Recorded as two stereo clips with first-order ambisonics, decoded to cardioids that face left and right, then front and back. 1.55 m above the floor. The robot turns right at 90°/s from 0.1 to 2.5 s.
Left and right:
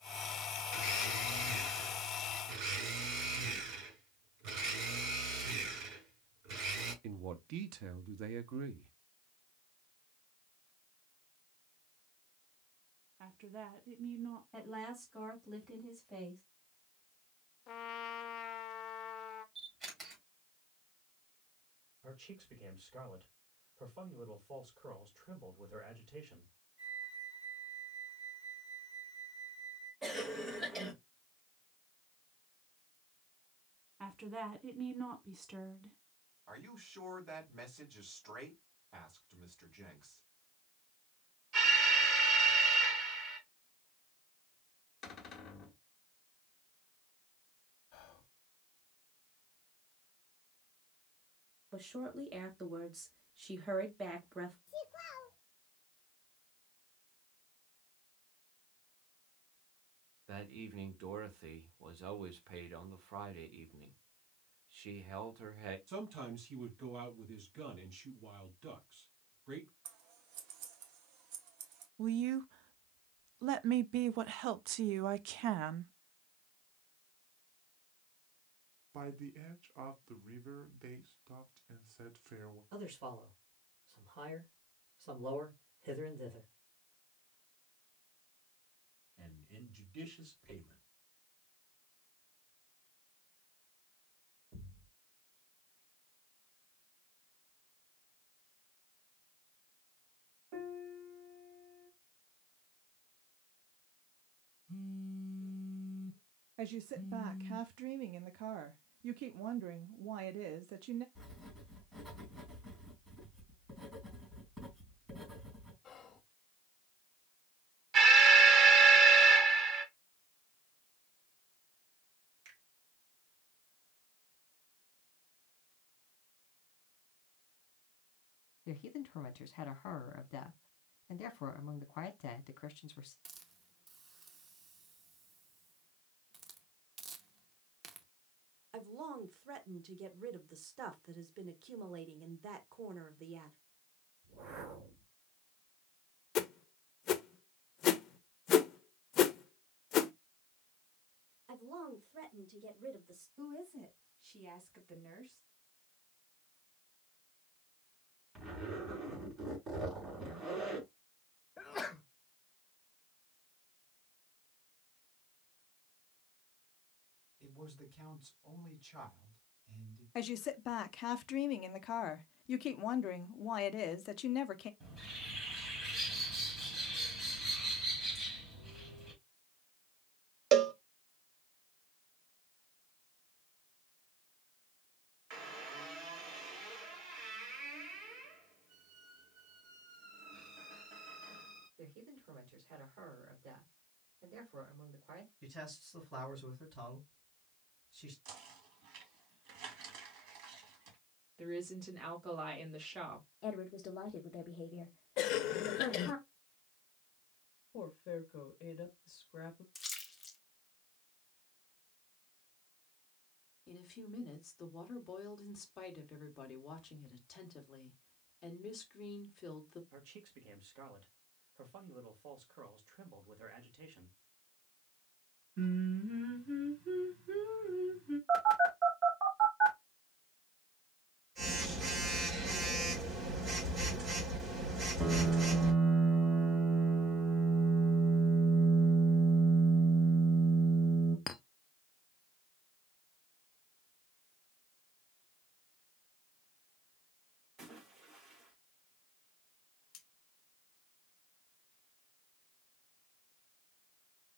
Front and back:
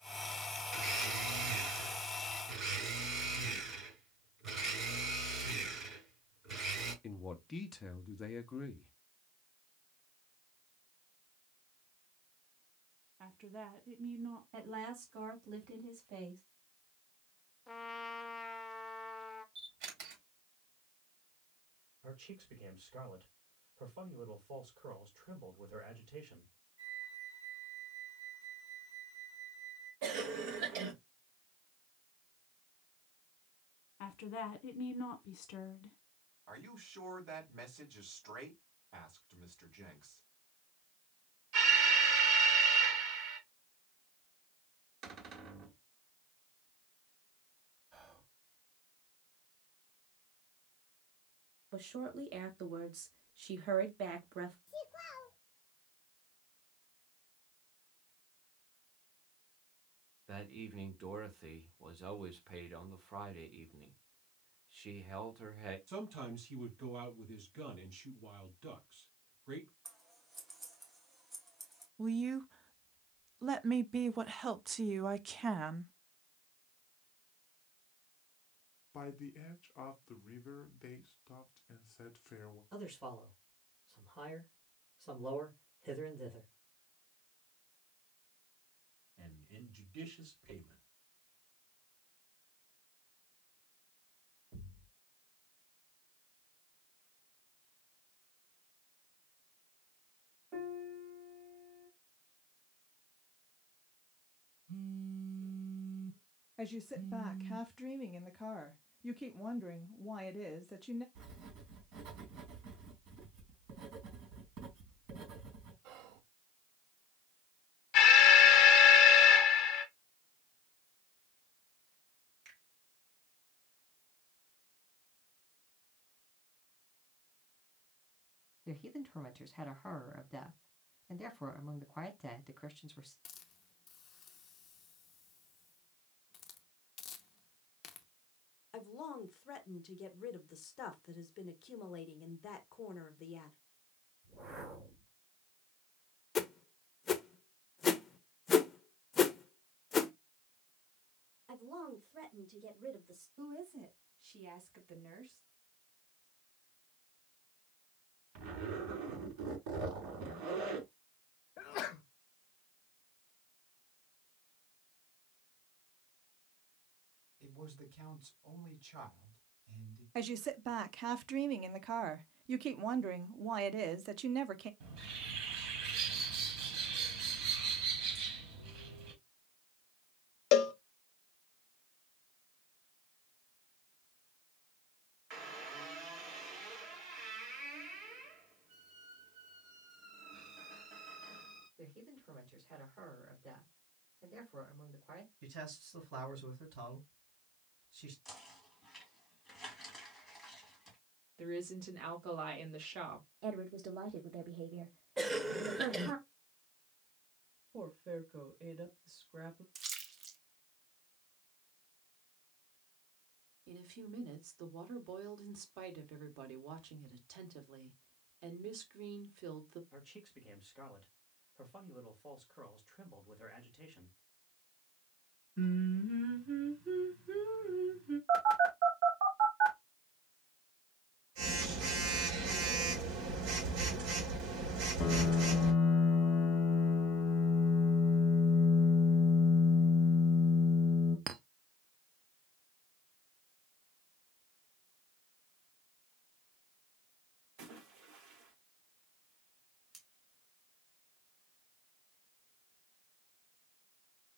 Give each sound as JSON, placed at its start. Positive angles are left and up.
{"t": 0.7, "sound": "a blender", "azimuth_deg": 85, "distance_m": 4.5}
{"t": 7.0, "sound": "a man speaking", "azimuth_deg": -65, "distance_m": 0.7}
{"t": 13.2, "sound": "a woman speaking", "azimuth_deg": -120, "distance_m": 0.9}
{"t": 14.5, "sound": "a woman speaking", "azimuth_deg": -175, "distance_m": 3.0}
{"t": 17.7, "sound": "a trumpet", "azimuth_deg": 75, "distance_m": 0.6}
{"t": 19.6, "sound": "a camera shutter", "azimuth_deg": -165, "distance_m": 3.5}
{"t": 22.0, "sound": "a man speaking", "azimuth_deg": -155, "distance_m": 4.0}
{"t": 26.8, "sound": "a flute", "azimuth_deg": -150, "distance_m": 4.0}
{"t": 30.0, "sound": "a cough", "azimuth_deg": -165, "distance_m": 2.0}
{"t": 34.0, "sound": "a woman speaking", "azimuth_deg": -20, "distance_m": 1.1}
{"t": 36.5, "sound": "a man speaking", "azimuth_deg": -145, "distance_m": 3.5}
{"t": 41.5, "sound": "an alarm", "azimuth_deg": -145, "distance_m": 3.5}
{"t": 45.0, "sound": "a cupboard door", "azimuth_deg": 145, "distance_m": 1.8}
{"t": 47.9, "sound": "whispering", "azimuth_deg": 110, "distance_m": 1.3}
{"t": 51.7, "sound": "a woman speaking", "azimuth_deg": -155, "distance_m": 2.0}
{"t": 54.7, "sound": "a child speaking", "azimuth_deg": 60, "distance_m": 0.6}
{"t": 60.3, "sound": "a man speaking", "azimuth_deg": -115, "distance_m": 1.4}
{"t": 65.9, "sound": "a man speaking", "azimuth_deg": -135, "distance_m": 3.0}
{"t": 69.8, "sound": "scissors", "azimuth_deg": -100, "distance_m": 1.1}
{"t": 72.0, "sound": "a woman speaking", "azimuth_deg": -110, "distance_m": 0.5}
{"t": 78.9, "sound": "a man speaking", "azimuth_deg": -55, "distance_m": 1.0}
{"t": 82.7, "sound": "a man speaking", "azimuth_deg": -105, "distance_m": 3.0}
{"t": 89.2, "sound": "a man speaking", "azimuth_deg": -140, "distance_m": 3.0}
{"t": 94.5, "sound": "a thud", "azimuth_deg": -155, "distance_m": 4.0}
{"t": 100.5, "sound": "a piano", "azimuth_deg": -115, "distance_m": 2.0}
{"t": 104.7, "sound": "a phone buzzing", "azimuth_deg": -175, "distance_m": 3.0}
{"t": 106.6, "sound": "a woman speaking", "azimuth_deg": -90, "distance_m": 0.6}
{"t": 111.2, "sound": "writing", "azimuth_deg": -165, "distance_m": 4.0}
{"t": 115.8, "sound": "whispering", "azimuth_deg": 155, "distance_m": 0.8}
{"t": 117.9, "sound": "an alarm", "azimuth_deg": -35, "distance_m": 1.3}
{"t": 122.5, "sound": "a finger snap", "azimuth_deg": -120, "distance_m": 3.5}
{"t": 128.7, "sound": "a man speaking", "azimuth_deg": 85, "distance_m": 0.9}
{"t": 133.2, "sound": "a hiss", "azimuth_deg": -40, "distance_m": 0.7}
{"t": 138.7, "sound": "a woman speaking", "azimuth_deg": -50, "distance_m": 1.3}
{"t": 144.2, "sound": "a whoosh", "azimuth_deg": -115, "distance_m": 3.0}
{"t": 146.3, "sound": "a whoosh", "azimuth_deg": 55, "distance_m": 0.6}
{"t": 151.5, "sound": "a woman speaking", "azimuth_deg": -115, "distance_m": 3.0}
{"t": 153.4, "sound": "a woman speaking", "azimuth_deg": -140, "distance_m": 3.0}
{"t": 158.3, "sound": "a zipper", "azimuth_deg": -165, "distance_m": 4.0}
{"t": 161.6, "sound": "a sneeze", "azimuth_deg": 20, "distance_m": 0.7}
{"t": 167.4, "sound": "a man speaking", "azimuth_deg": -160, "distance_m": 4.0}
{"t": 170.2, "sound": "a woman speaking", "azimuth_deg": 140, "distance_m": 0.8}
{"t": 174.8, "sound": "a bird", "azimuth_deg": -170, "distance_m": 3.0}
{"t": 180.5, "sound": "a cowbell", "azimuth_deg": -35, "distance_m": 0.5}
{"t": 185.3, "sound": "a squeak", "azimuth_deg": -125, "distance_m": 4.0}
{"t": 191.8, "sound": "a man speaking", "azimuth_deg": -115, "distance_m": 3.0}
{"t": 195.4, "sound": "a man speaking", "azimuth_deg": -160, "distance_m": 4.0}
{"t": 198.2, "sound": "knocking", "azimuth_deg": -90, "distance_m": 2.5}
{"t": 201.4, "sound": "a woman speaking", "azimuth_deg": -150, "distance_m": 2.5}
{"t": 203.4, "sound": "a woman speaking", "azimuth_deg": 145, "distance_m": 1.1}
{"t": 205.2, "sound": "a cough", "azimuth_deg": 105, "distance_m": 0.8}
{"t": 207.7, "sound": "a woman speaking", "azimuth_deg": 120, "distance_m": 1.3}
{"t": 209.8, "sound": "a splash", "azimuth_deg": 160, "distance_m": 0.9}
{"t": 213.7, "sound": "a woman speaking", "azimuth_deg": 155, "distance_m": 1.5}
{"t": 219.9, "sound": "a man speaking", "azimuth_deg": -100, "distance_m": 1.9}
{"t": 225.6, "sound": "singing", "azimuth_deg": -120, "distance_m": 4.5}
{"t": 228.3, "sound": "a phone buzzing", "azimuth_deg": -155, "distance_m": 3.5}
{"t": 235.0, "sound": "a piano", "azimuth_deg": -35, "distance_m": 1.4}
{"t": 241.3, "sound": "a clink", "azimuth_deg": 145, "distance_m": 0.5}
{"t": 247.6, "sound": "a splash", "azimuth_deg": -155, "distance_m": 3.5}
{"t": 249.9, "sound": "cutlery clinking", "azimuth_deg": 95, "distance_m": 1.4}